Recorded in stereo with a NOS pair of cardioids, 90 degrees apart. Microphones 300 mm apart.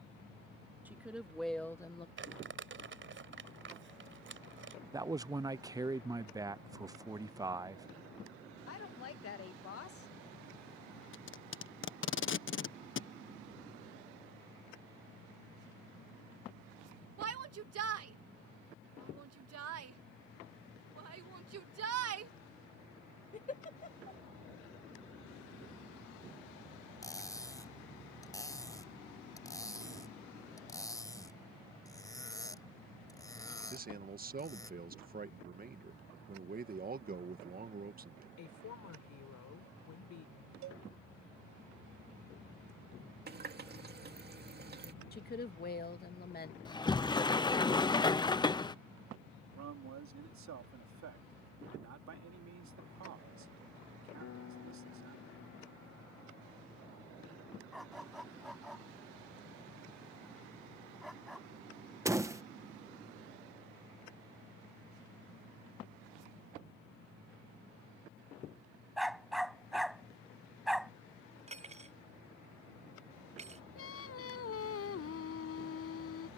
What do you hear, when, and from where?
0.8 s a woman speaking: 5° right; by 2.1 s 25° left
2.2 s crumpling: 40° right
4.9 s a man speaking: 10° right
8.7 s a woman speaking: 50° left
11.1 s tape being pulled: 40° left
17.2 s a shout: 55° right
23.3 s a giggle: 25° left
27.0 s cutlery clinking: 10° left
33.7 s a man speaking: 30° right
38.4 s a woman speaking: 65° left
40.6 s a cowbell: 65° right
43.3 s a running tap: 35° right
45.1 s a woman speaking: 30° left
46.6 s a sliding door: 15° left
49.5 s a man speaking: 65° right
54.2 s a piano: 55° left
57.7 s a dog barking: straight ahead
62.0 s a door slam: 10° right
69.0 s a dog barking: straight ahead
71.5 s cutlery clinking: 20° right
73.8 s singing: 50° left